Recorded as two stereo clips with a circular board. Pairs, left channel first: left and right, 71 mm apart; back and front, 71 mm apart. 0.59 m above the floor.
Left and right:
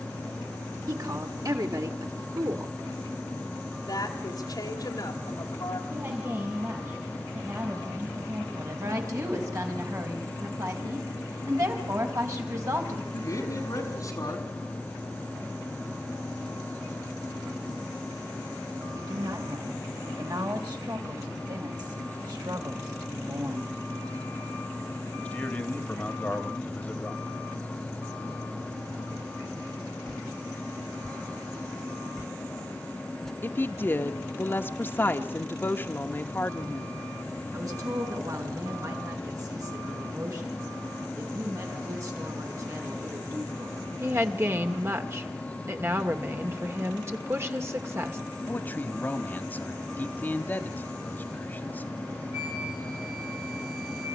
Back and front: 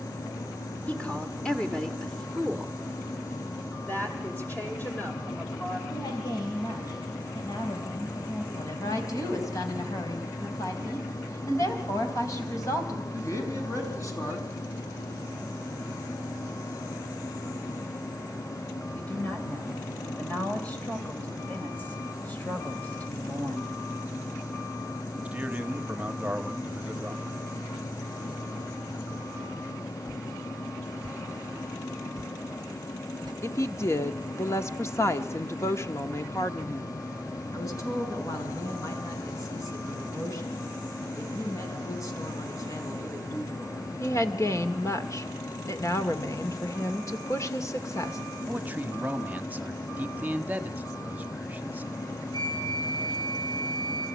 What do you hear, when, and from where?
0.9 s a woman speaking: 115° right, 2 m; by 2.7 s 85° right, 2 m
3.9 s a woman speaking: 120° left, 2 m
5.9 s a woman speaking: 145° right, 3 m
8.6 s a woman speaking: 135° right, 4 m
13.1 s a man speaking: 140° left, 5 m
18.9 s a woman speaking: 115° right, 2.5 m
25.2 s a man speaking: 50° left, 1.2 m
30.1 s a whoosh: 5° left, 0.6 m
33.4 s a woman speaking: 145° left, 0.9 m
37.5 s a woman speaking: 135° right, 5 m
44.0 s a woman speaking: 140° right, 1.7 m
48.4 s a man speaking: 50° left, 1.2 m
52.3 s a flute: 155° right, 9.5 m